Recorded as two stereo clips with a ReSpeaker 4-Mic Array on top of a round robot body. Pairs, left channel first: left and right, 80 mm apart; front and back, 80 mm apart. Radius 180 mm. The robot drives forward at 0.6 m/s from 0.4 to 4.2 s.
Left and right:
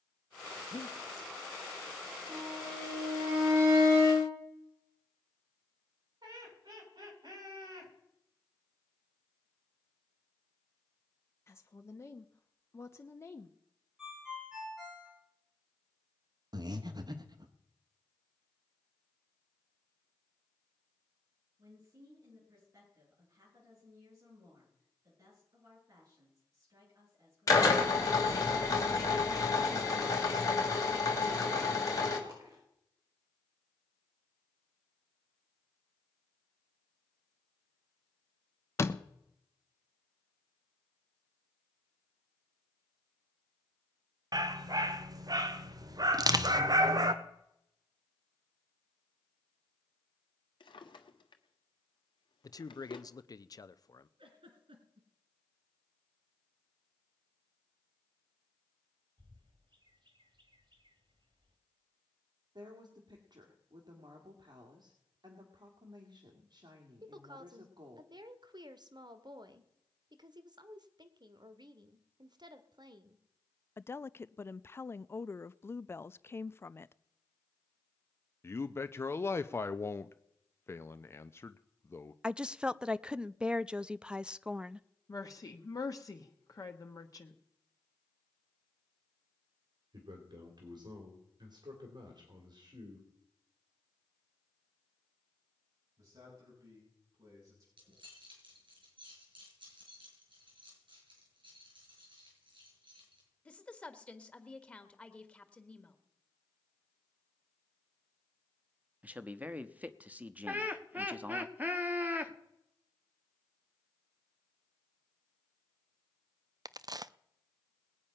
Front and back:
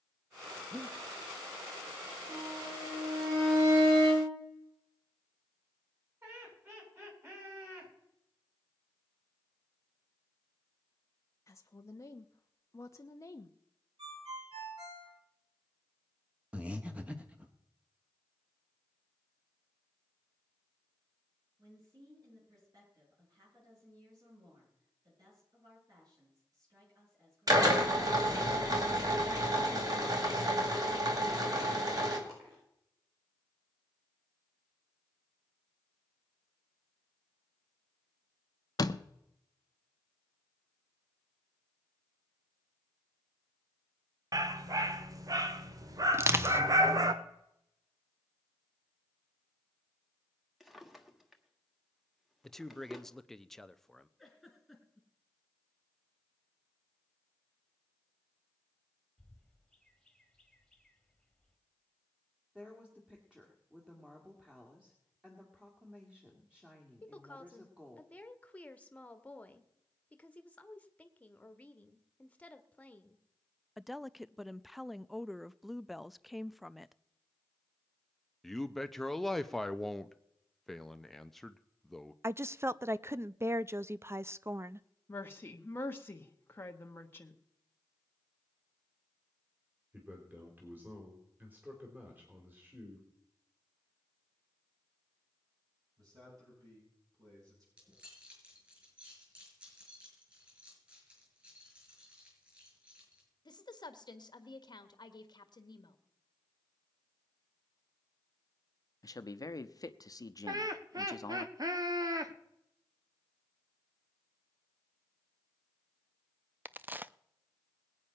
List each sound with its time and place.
0.7 s breathing: 105° left, 1.5 m; by 1.0 s 115° left, 1.5 m
2.3 s a violin: 135° right, 4.5 m; by 4.4 s 145° right, 5.5 m
6.2 s laughter: 120° right, 9 m
11.5 s a woman speaking: 45° left, 0.9 m
14.0 s a ringtone: 170° right, 4.5 m
16.5 s breathing: 105° right, 1.5 m
21.6 s a woman speaking: 140° right, 9 m
27.5 s a drill: 140° left, 2.5 m
32.3 s a dropped coin: 130° right, 8.5 m
38.8 s a door slam: 35° left, 0.9 m
44.3 s a dog barking: 130° right, 0.7 m
46.1 s crushing: 120° right, 0.9 m
50.6 s a drawer: 95° left, 1.4 m
52.4 s a man speaking: 85° left, 0.7 m
54.2 s a giggle: 90° right, 2.5 m
59.2 s a bird: 85° right, 2.0 m
62.5 s a woman speaking: 100° right, 2 m
67.0 s a woman speaking: 70° right, 1.5 m
73.8 s a woman speaking: 95° left, 0.6 m
78.4 s a man speaking: 85° left, 0.8 m
82.2 s a woman speaking: 160° right, 0.6 m
85.1 s a woman speaking: 60° left, 1.3 m
89.9 s a man speaking: 115° right, 3.5 m
96.0 s a man speaking: 140° right, 5.5 m
97.8 s keys jangling: 105° right, 5.5 m
103.5 s a woman speaking: 20° left, 1.6 m
109.0 s a man speaking: 25° right, 1.0 m
110.5 s laughter: 155° right, 1.7 m
116.7 s a crack: 115° right, 0.5 m